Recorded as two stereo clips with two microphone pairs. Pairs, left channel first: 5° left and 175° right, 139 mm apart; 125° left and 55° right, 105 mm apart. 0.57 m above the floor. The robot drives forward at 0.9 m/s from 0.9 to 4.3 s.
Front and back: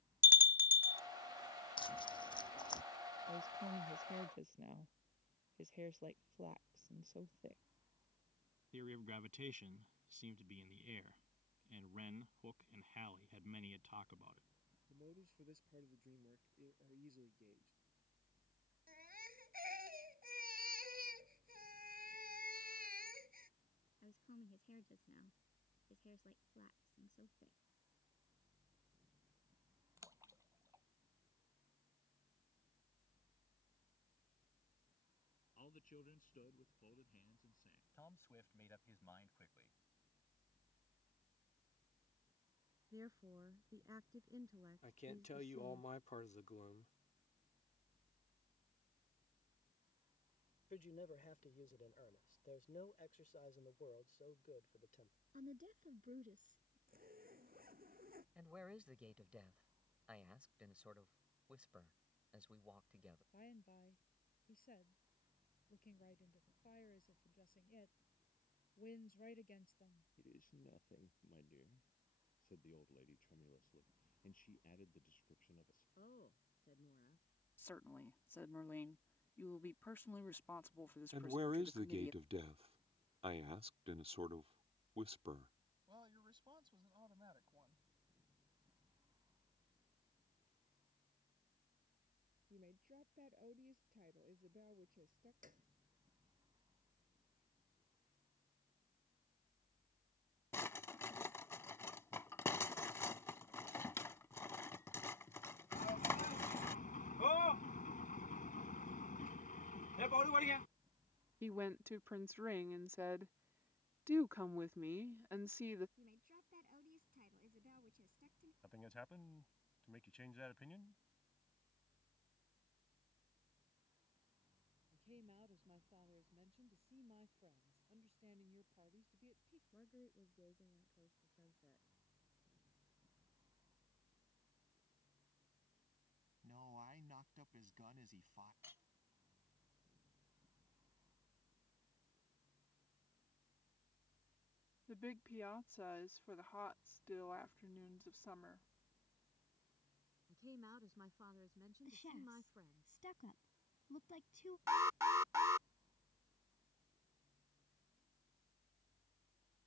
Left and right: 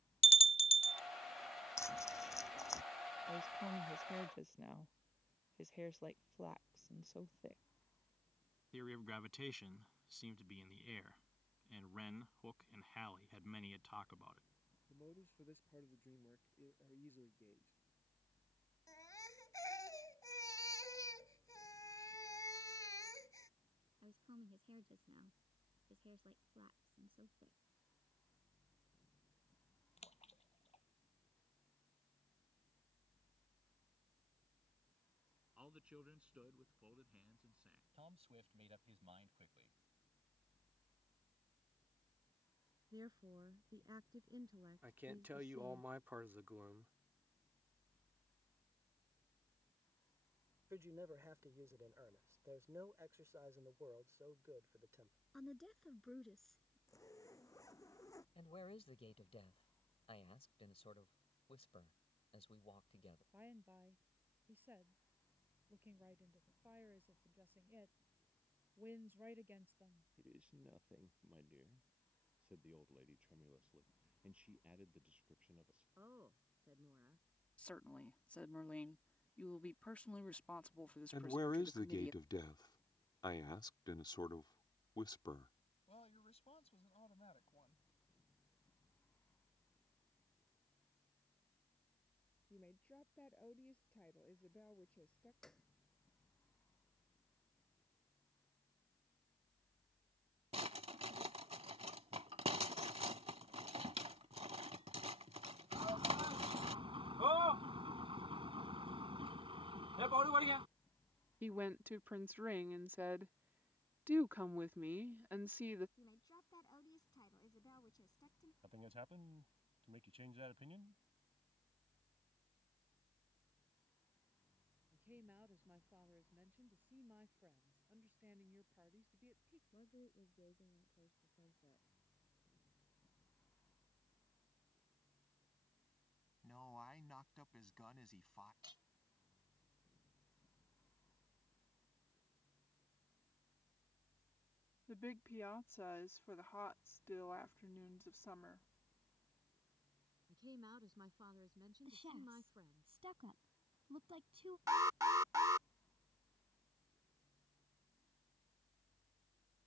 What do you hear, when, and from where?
0.2 s a bell: 110° left; by 1.0 s 120° left
1.8 s tearing paper: 60° left; by 2.8 s 65° left
3.3 s a woman speaking: 145° right
8.7 s a man speaking: 145° right
14.9 s a man speaking: 165° right
18.9 s a baby crying: straight behind
24.0 s a woman speaking: 25° right
30.0 s a splash: 115° left
35.6 s a man speaking: 20° left
37.9 s a man speaking: 70° right
42.9 s a woman speaking: 110° right
44.8 s a man speaking: 10° left
50.7 s a man speaking: 5° left
55.3 s a woman speaking: 150° right
56.9 s a zipper: 175° right
58.4 s a man speaking: 100° left
63.3 s a woman speaking: 15° left
70.2 s a man speaking: 20° left
76.0 s a woman speaking: 10° left
77.6 s a woman speaking: 60° left
81.1 s a man speaking: 155° left
85.9 s a woman speaking: 130° left
92.5 s a woman speaking: 160° right
95.4 s a piano: 150° right
100.5 s a drawer: 70° right
105.8 s a shout: 20° right
111.4 s a woman speaking: 115° right
116.0 s a woman speaking: 175° left
118.6 s a man speaking: 80° right
124.9 s a woman speaking: 130° right
129.7 s a woman speaking: 85° left
136.4 s a man speaking: 155° right
138.6 s a clink: 105° right
144.9 s a woman speaking: 70° left
150.3 s a woman speaking: 110° right
151.8 s a woman speaking: 25° right
154.7 s an alarm: 110° right